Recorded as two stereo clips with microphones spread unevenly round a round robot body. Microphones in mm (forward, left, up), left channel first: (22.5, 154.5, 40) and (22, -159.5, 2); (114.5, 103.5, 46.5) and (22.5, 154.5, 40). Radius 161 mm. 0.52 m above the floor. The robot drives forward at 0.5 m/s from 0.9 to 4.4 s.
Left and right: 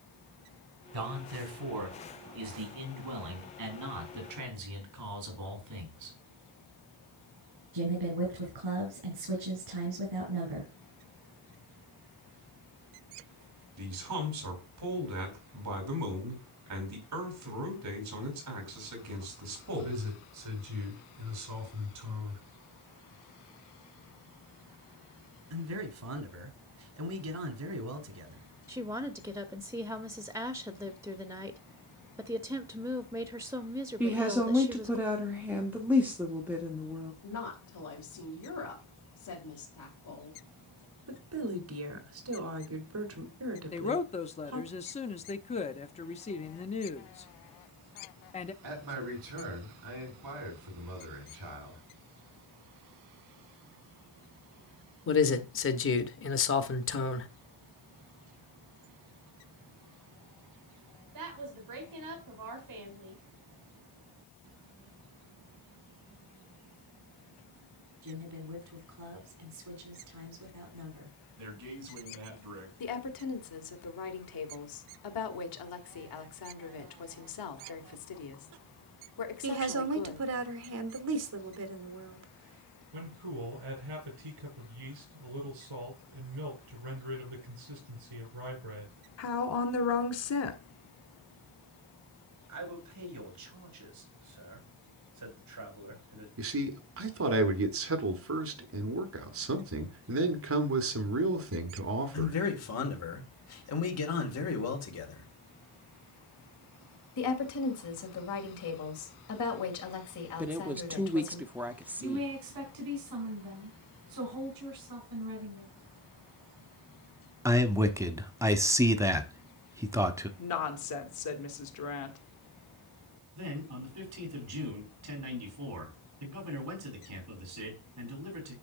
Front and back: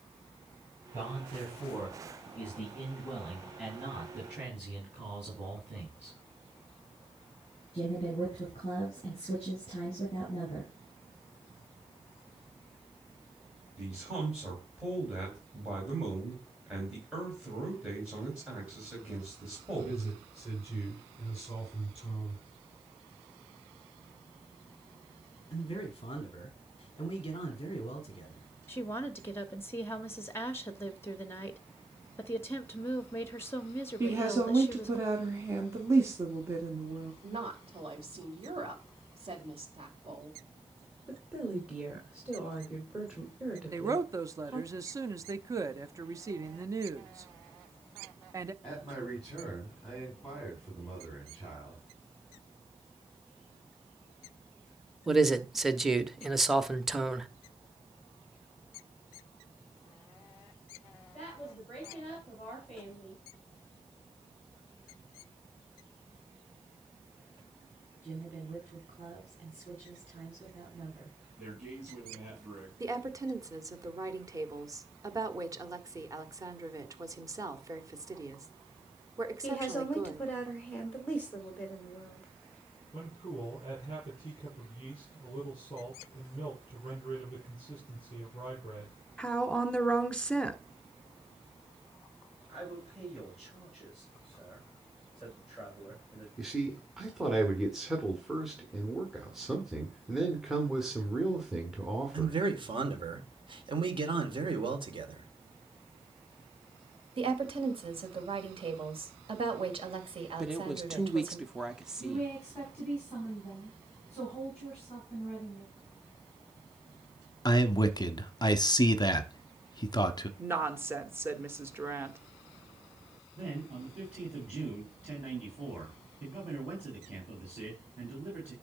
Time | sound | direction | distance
0.9 | a man speaking | 100° right | 4 m
7.7 | a woman speaking | 100° right | 3.5 m
13.8 | a man speaking | 125° right | 4 m
19.7 | a man speaking | 125° right | 6.5 m
25.5 | a man speaking | 75° right | 1.2 m
28.7 | a woman speaking | 50° right | 0.8 m
34.0 | a woman speaking | 165° right | 1.1 m
37.2 | a woman speaking | 125° left | 3 m
41.1 | a woman speaking | 125° right | 2 m
43.7 | a woman speaking | 155° left | 0.7 m
48.6 | a man speaking | 115° right | 6 m
55.1 | a man speaking | 70° left | 1.2 m
61.1 | a woman speaking | 115° right | 3 m
68.0 | a woman speaking | 125° right | 4.5 m
71.4 | a man speaking | 125° right | 6 m
72.8 | a woman speaking | 100° left | 1.8 m
79.4 | a woman speaking | 110° right | 1.3 m
82.9 | a man speaking | 100° right | 6 m
89.2 | a woman speaking | 55° left | 1.6 m
92.5 | a man speaking | 120° right | 4 m
96.4 | a man speaking | 125° right | 1.1 m
102.1 | a man speaking | 130° left | 2.5 m
107.2 | a woman speaking | 125° left | 2.5 m
110.4 | a woman speaking | 145° right | 0.6 m
112.0 | a woman speaking | 115° right | 4 m
117.5 | a man speaking | 25° right | 0.9 m
120.4 | a woman speaking | 90° left | 1.8 m
123.3 | a man speaking | 130° right | 4 m